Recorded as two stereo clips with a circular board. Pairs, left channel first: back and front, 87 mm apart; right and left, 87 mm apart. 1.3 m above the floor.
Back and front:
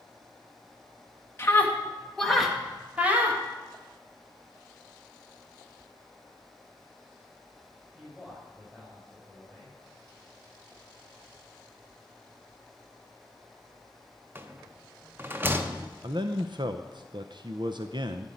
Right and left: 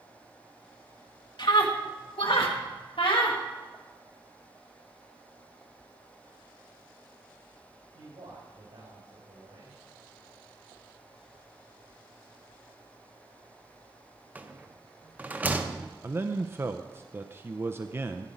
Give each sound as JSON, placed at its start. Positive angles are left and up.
{"t": 1.4, "sound": "a scream", "azimuth_deg": -115, "distance_m": 2.0}
{"t": 7.9, "sound": "a man speaking", "azimuth_deg": 80, "distance_m": 5.0}
{"t": 14.3, "sound": "a rattle", "azimuth_deg": 40, "distance_m": 0.8}
{"t": 16.0, "sound": "a man speaking", "azimuth_deg": 30, "distance_m": 0.5}